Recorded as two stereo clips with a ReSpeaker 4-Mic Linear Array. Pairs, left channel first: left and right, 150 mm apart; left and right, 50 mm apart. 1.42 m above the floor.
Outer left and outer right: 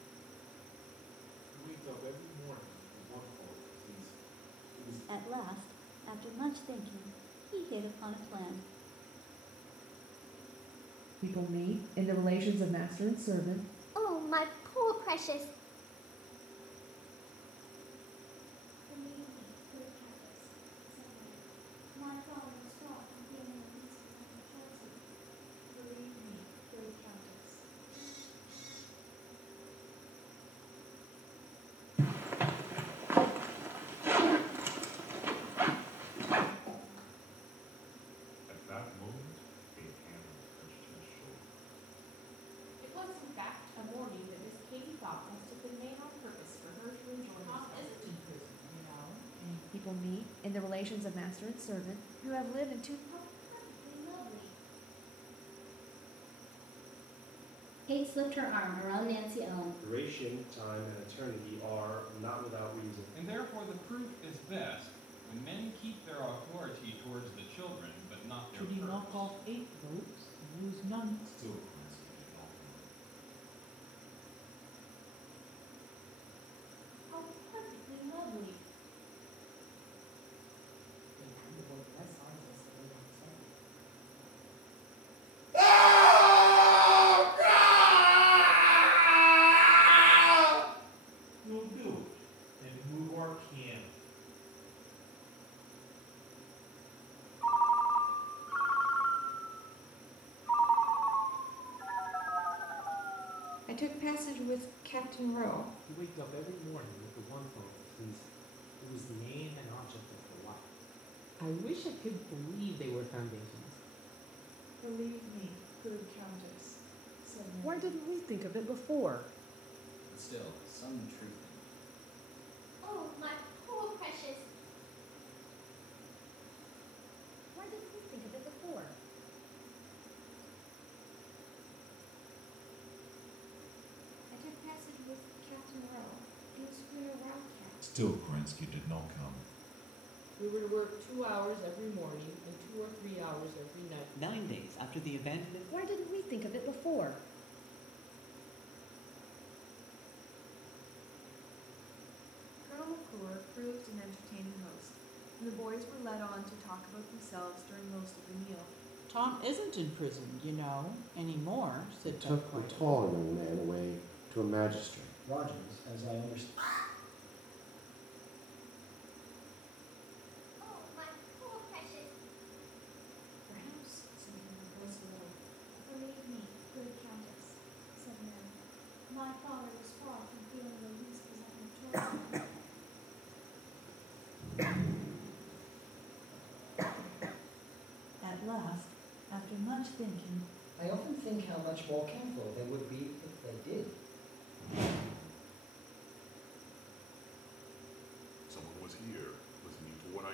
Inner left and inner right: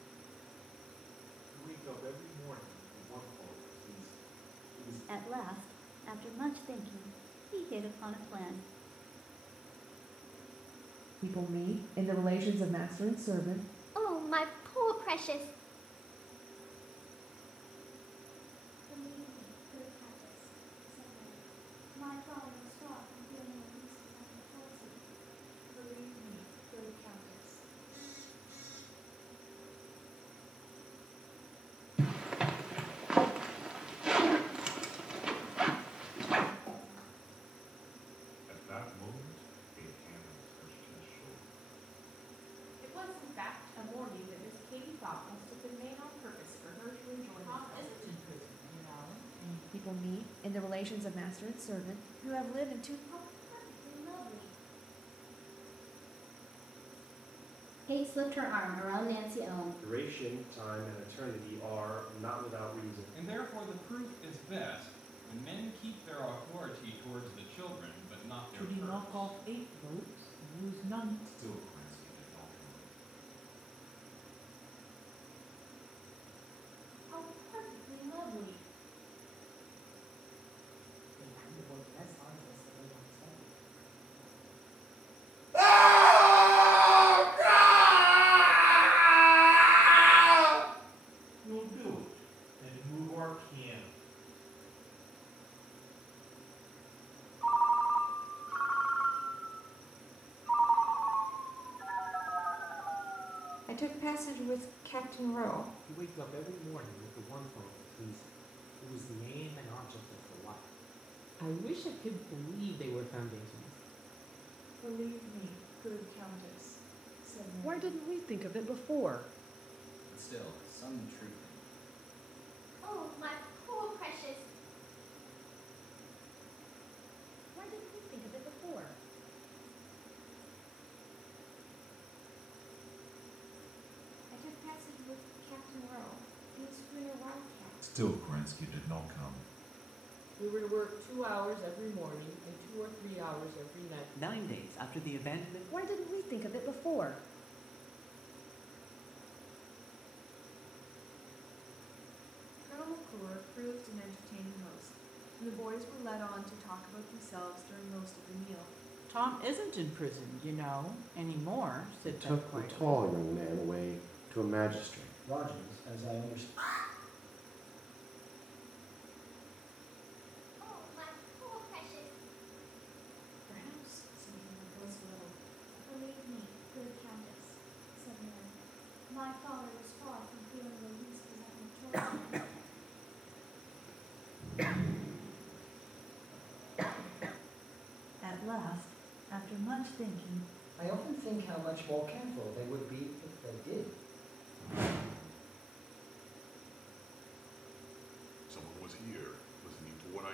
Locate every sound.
1.5 s a man speaking: 70° right (ahead or behind), 3.5 m
5.1 s a woman speaking: 30° right (ahead or behind), 0.7 m
11.2 s a woman speaking: 80° right, 0.6 m
13.9 s a woman speaking: 25° left (ahead or behind), 0.6 m
18.9 s a woman speaking: 60° right (ahead or behind), 3.5 m
25.8 s a woman speaking: 70° right (ahead or behind), 5 m
27.9 s a phone buzzing: 50° right (ahead or behind), 4 m
32.0 s a zipper: 15° right (ahead or behind), 0.6 m
36.7 s dripping: 45° right (ahead or behind), 1.9 m
38.5 s a man speaking: 5° left (ahead or behind), 2 m
42.8 s a woman speaking: 40° right (ahead or behind), 1.6 m
47.5 s a woman speaking: 55° right (ahead or behind), 4 m
49.7 s a woman speaking: 5° left (ahead or behind), 0.8 m
53.1 s a woman speaking: 65° right (ahead or behind), 1.5 m
57.9 s a woman speaking: 75° right (ahead or behind), 1.7 m
59.8 s a man speaking: 50° right (ahead or behind), 3.5 m
63.1 s a man speaking: 10° right (ahead or behind), 2 m
68.5 s a woman speaking: 45° right (ahead or behind), 1.0 m
71.2 s a man speaking: 80° right, 3.5 m
77.1 s a woman speaking: 50° right (ahead or behind), 2 m
81.2 s a man speaking: 65° right (ahead or behind), 3.5 m
85.5 s a scream: 75° right (ahead or behind), 3.5 m
91.4 s a man speaking: 80° right, 2.5 m
97.4 s a ringtone: 5° left (ahead or behind), 0.8 m
103.7 s a woman speaking: 80° left, 0.9 m
105.9 s a man speaking: 60° left (ahead or behind), 0.9 m
111.4 s a man speaking: centre (ahead or behind), 0.8 m
114.8 s a woman speaking: 60° right (ahead or behind), 2.5 m
117.6 s a woman speaking: 20° right (ahead or behind), 0.5 m
120.1 s a man speaking: 45° left (ahead or behind), 1.7 m
122.8 s a woman speaking: 40° right (ahead or behind), 3.5 m
127.5 s a woman speaking: 15° right (ahead or behind), 1.2 m
134.3 s a woman speaking: 75° right (ahead or behind), 1.0 m
137.8 s a man speaking: 65° right (ahead or behind), 1.1 m
140.4 s a woman speaking: 65° right (ahead or behind), 1.1 m
144.2 s a man speaking: 50° left (ahead or behind), 0.7 m
145.7 s a woman speaking: 65° left (ahead or behind), 0.6 m
152.7 s a woman speaking: 5° left (ahead or behind), 1.3 m
159.1 s a woman speaking: 40° right (ahead or behind), 0.7 m
162.1 s a man speaking: 35° right (ahead or behind), 0.7 m
165.2 s a man speaking: 70° right (ahead or behind), 2.5 m
166.6 s an alarm: 70° right (ahead or behind), 4.5 m
170.6 s a woman speaking: 15° right (ahead or behind), 2.5 m
173.5 s a woman speaking: 75° right (ahead or behind), 2 m
175.9 s a woman speaking: 45° right (ahead or behind), 2.0 m
181.9 s a cough: 20° right (ahead or behind), 0.7 m
188.2 s a woman speaking: 40° right (ahead or behind), 1.6 m
190.8 s a man speaking: 70° right (ahead or behind), 2.5 m
194.6 s a whoosh: 50° right (ahead or behind), 0.9 m
198.5 s a man speaking: 20° left (ahead or behind), 0.8 m